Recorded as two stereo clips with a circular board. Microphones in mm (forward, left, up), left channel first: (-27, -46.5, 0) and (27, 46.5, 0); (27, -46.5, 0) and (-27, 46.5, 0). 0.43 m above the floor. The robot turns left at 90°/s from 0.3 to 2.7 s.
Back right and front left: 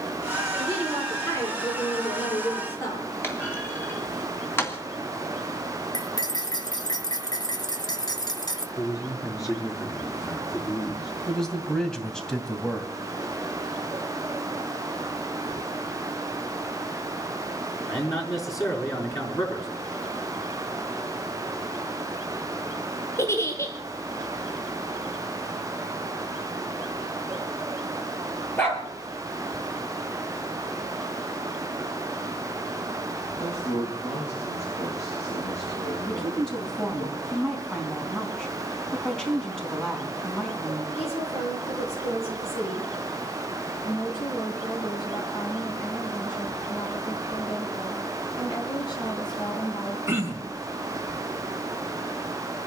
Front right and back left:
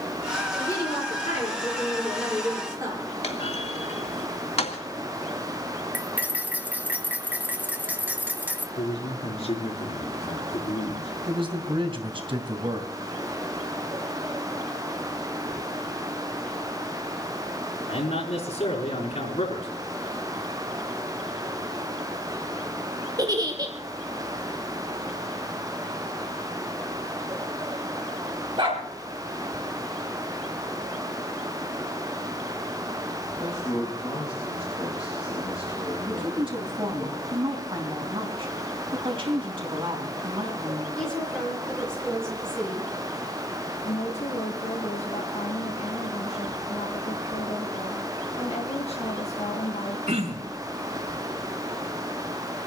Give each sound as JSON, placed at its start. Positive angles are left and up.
{"t": 0.6, "sound": "a woman speaking", "azimuth_deg": 10, "distance_m": 8.0}
{"t": 3.2, "sound": "a clunk", "azimuth_deg": -50, "distance_m": 3.0}
{"t": 5.9, "sound": "cutlery clinking", "azimuth_deg": -165, "distance_m": 0.9}
{"t": 8.8, "sound": "a man speaking", "azimuth_deg": -60, "distance_m": 5.0}
{"t": 11.3, "sound": "a man speaking", "azimuth_deg": 155, "distance_m": 2.5}
{"t": 17.9, "sound": "a man speaking", "azimuth_deg": -60, "distance_m": 5.0}
{"t": 23.2, "sound": "a giggle", "azimuth_deg": 175, "distance_m": 2.0}
{"t": 28.6, "sound": "a dog barking", "azimuth_deg": 165, "distance_m": 4.5}
{"t": 33.4, "sound": "a man speaking", "azimuth_deg": -125, "distance_m": 9.5}
{"t": 36.1, "sound": "a woman speaking", "azimuth_deg": 155, "distance_m": 4.5}
{"t": 41.0, "sound": "a woman speaking", "azimuth_deg": -145, "distance_m": 7.0}
{"t": 43.9, "sound": "a woman speaking", "azimuth_deg": -75, "distance_m": 4.0}
{"t": 50.1, "sound": "throat clearing", "azimuth_deg": 125, "distance_m": 4.5}